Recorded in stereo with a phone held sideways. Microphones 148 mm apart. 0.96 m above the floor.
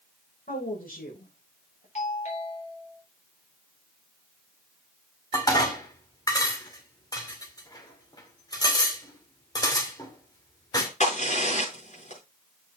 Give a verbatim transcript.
How old is you?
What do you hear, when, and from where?
0.5 s a woman speaking: 80° left, 4 m; by 1.9 s 85° left, 4.5 m
1.9 s a doorbell: 55° left (ahead or behind), 4.5 m
5.3 s dishes clattering: 25° left (ahead or behind), 2.5 m
11.0 s a crack: 55° left (ahead or behind), 6.5 m